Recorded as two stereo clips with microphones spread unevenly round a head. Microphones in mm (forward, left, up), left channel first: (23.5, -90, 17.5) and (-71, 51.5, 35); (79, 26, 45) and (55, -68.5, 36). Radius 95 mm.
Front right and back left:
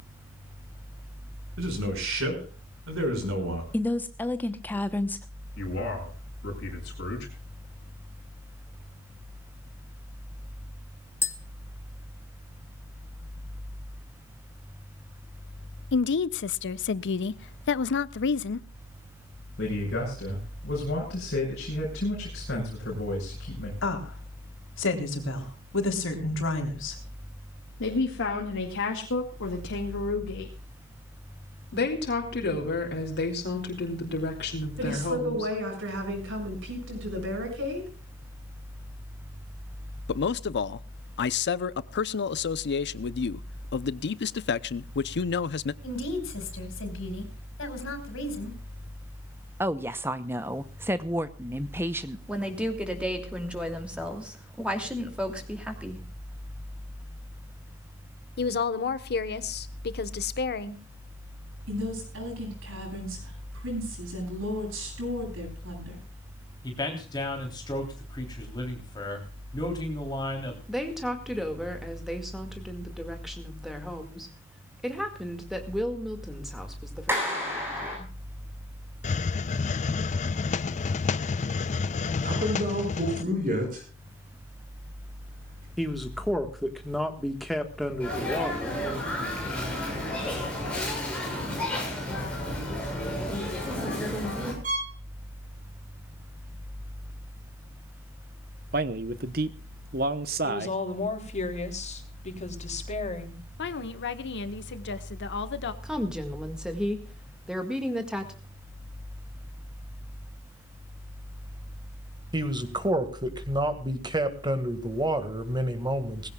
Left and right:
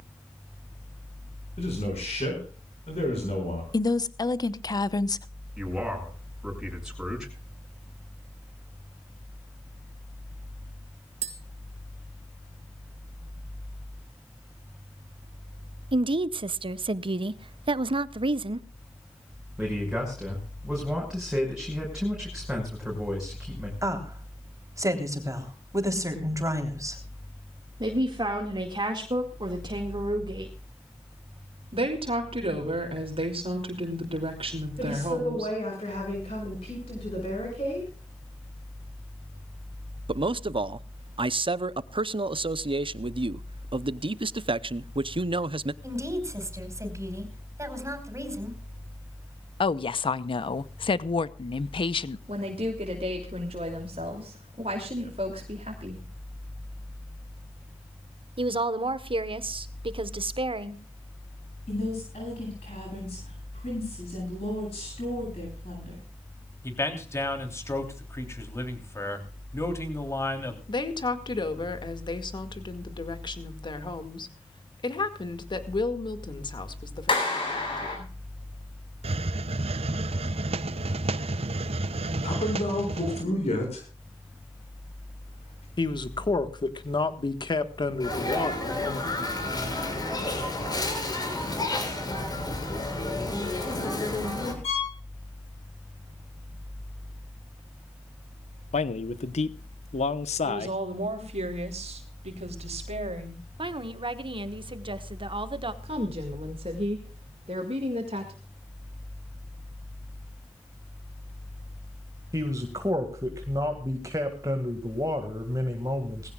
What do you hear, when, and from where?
1.6 s a man speaking: 120° left, 6 m
3.7 s a woman speaking: 25° left, 0.9 m
5.6 s a man speaking: 20° right, 6.5 m
11.2 s tapping: 135° right, 1.4 m
15.9 s a woman speaking: 70° right, 0.6 m
19.6 s a man speaking: 20° right, 5.5 m
23.8 s a woman speaking: 45° right, 3.5 m
27.8 s a man speaking: 60° right, 2 m
31.7 s a woman speaking: 80° right, 3 m
34.8 s a woman speaking: 130° left, 7.5 m
40.1 s a man speaking: 70° right, 0.7 m
45.8 s a woman speaking: 45° right, 5 m
49.6 s a woman speaking: 45° left, 0.7 m
52.3 s a woman speaking: 155° right, 2.5 m
58.4 s a woman speaking: 80° right, 1.3 m
61.7 s a woman speaking: 120° left, 9.5 m
66.6 s a man speaking: 15° left, 3.5 m
70.7 s a woman speaking: 35° left, 2 m
77.1 s a clap: 45° left, 7.5 m
79.0 s a hiss: 105° right, 0.5 m
82.2 s a man speaking: 75° left, 6.5 m
85.8 s a man speaking: 35° left, 1.5 m
88.0 s a sneeze: 30° left, 7 m
94.6 s a violin: 70° left, 8.5 m
98.7 s a man speaking: 80° left, 1.0 m
100.4 s a woman speaking: 105° right, 3 m
103.6 s a woman speaking: 70° right, 1.5 m
105.8 s a woman speaking: 150° right, 2.0 m
112.3 s a man speaking: 170° right, 2.0 m